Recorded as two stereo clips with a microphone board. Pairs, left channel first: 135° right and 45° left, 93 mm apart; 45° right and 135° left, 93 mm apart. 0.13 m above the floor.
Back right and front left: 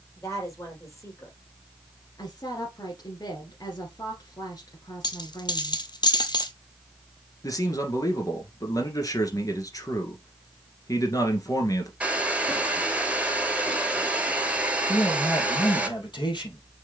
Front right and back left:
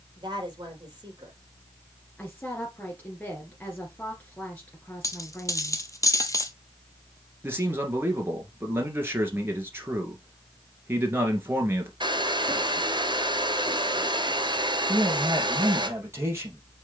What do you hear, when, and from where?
0.2 s a woman speaking: 170° left, 4 m
2.2 s a woman speaking: 115° right, 1.9 m
5.0 s a dropped coin: 100° right, 1.0 m
7.4 s a man speaking: 170° right, 1.8 m
12.0 s a hair dryer: 120° left, 1.0 m
14.9 s a man speaking: 165° right, 3.5 m